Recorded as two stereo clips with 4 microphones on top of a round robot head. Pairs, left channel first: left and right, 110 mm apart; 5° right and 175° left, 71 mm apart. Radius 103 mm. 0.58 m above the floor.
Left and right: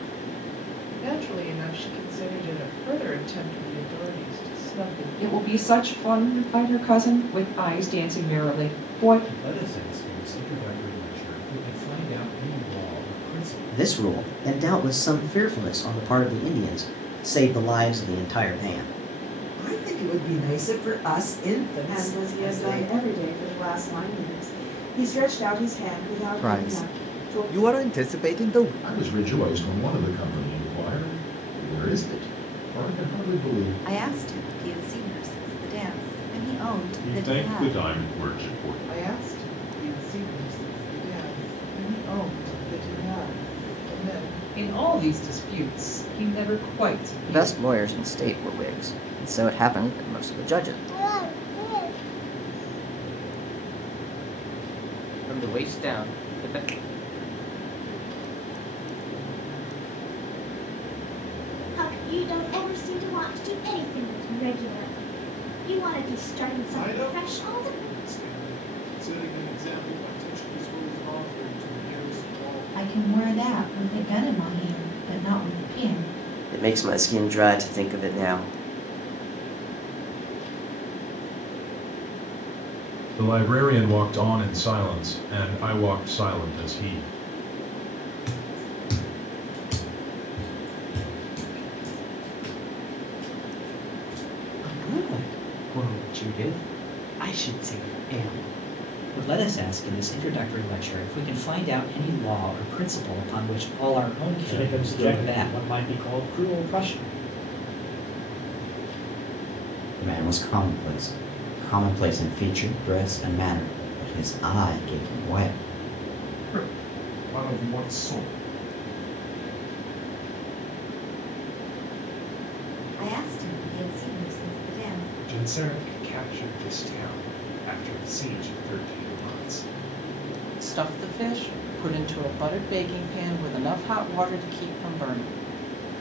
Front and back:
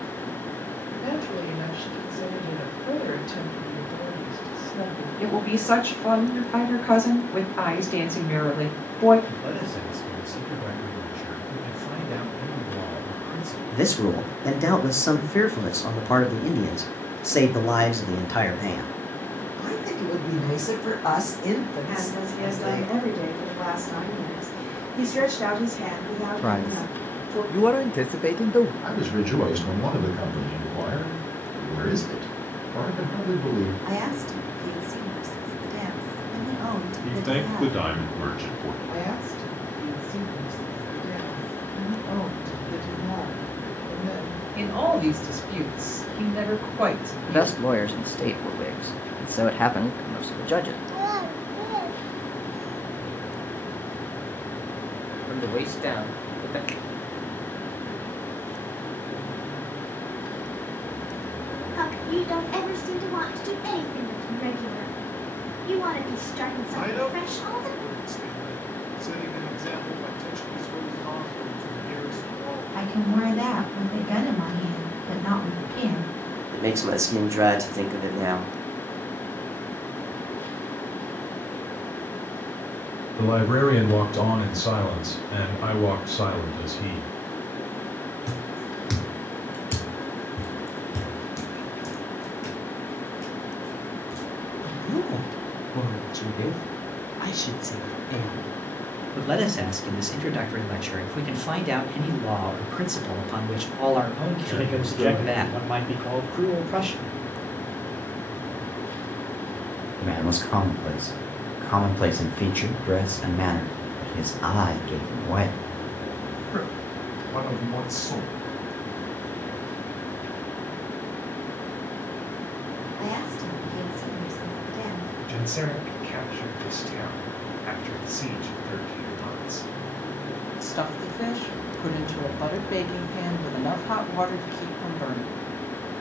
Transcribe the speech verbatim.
Naturally enough, she considered it a further attempt of the authorities to snub her. It will be such fun, replied her cousin, with eyes dancing merrily. Boy, let us ask him, said the record manager, if we can find out any law or principle. This rule, and doubtless some fearfulness on the part of the Indians, saved the lives of the entire band. I think it would be nicer for us infants. And as he has done every day for the last nine years, he stretched out his hand without looking up. You are anticipating though? I was rejoiced when one of the company inquired, where is it? For I could hardly believe. I asked him if he had seen her since the dance, and he owned he that he had. He thanked the diamond merchant for it. I asked him if he had seen her since the dance, and he owned that he had. And then, in all these disputes, he never quite... The best lawyers in the state were Whigs, and so it happened that most of the judges. From the waist down. Okay. Huck, you don't ever seem to want to do anything that's regular. You want to be starting something fresh all the time. Setting an example by touching his holy nostril to the nearest wall. I can wear that with a gun in my hand, but not with a pin. It makes my skin dry to think of it now. The librarian walked on in silence, and I walked silent as he. Oh, quote Judith. I should say Ella. But let us ask in this introductory lecture if we can find out any law or principle upon which all our own kingdoms subject that what might be called cruel oppression. The man was commonplace. Commonplace in feature, dress, and manner, but his eye gave him away. Really? One of what sort? I asked him if he had seen her since the dance. Genseric captured this town after a siege of thirteen months. Stuff the fish, put into a buttered baking pan with enough hot water to keep from burning.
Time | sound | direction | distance
1.0 | a woman speaking | straight ahead | 2.5 m
5.2 | a woman speaking | 55° left | 2.5 m
9.3 | a man speaking | 110° left | 3 m
13.7 | a man speaking | 40° left | 1.4 m
19.6 | a woman speaking | 25° left | 3 m
21.9 | a woman speaking | 60° left | 4 m
26.4 | a man speaking | 10° left | 0.6 m
28.8 | a man speaking | 70° left | 3.5 m
33.9 | a woman speaking | 165° left | 1.6 m
37.0 | a man speaking | 85° left | 1.3 m
38.9 | a woman speaking | 30° left | 1.5 m
44.5 | a woman speaking | 110° left | 2.5 m
47.3 | a man speaking | 50° right | 0.7 m
50.9 | a child speaking | 145° left | 0.7 m
55.3 | a man speaking | 25° left | 1.4 m
56.7 | a finger snap | 35° right | 0.8 m
61.8 | a woman speaking | 65° left | 4.5 m
66.7 | a man speaking | 75° left | 2.5 m
72.7 | a woman speaking | 65° left | 5 m
76.5 | a man speaking | 150° right | 1.2 m
83.2 | a man speaking | 30° right | 3 m
88.3 | footsteps | 175° right | 0.6 m
94.6 | a woman speaking | 10° left | 1.3 m
99.2 | a man speaking | 100° left | 1.7 m
104.5 | a man speaking | 95° left | 1.5 m
110.0 | a man speaking | 60° left | 2 m
116.5 | a man speaking | 40° left | 3.5 m
123.0 | a woman speaking | 20° left | 3 m
125.3 | a man speaking | 60° left | 3 m
130.6 | a woman speaking | 40° right | 1.2 m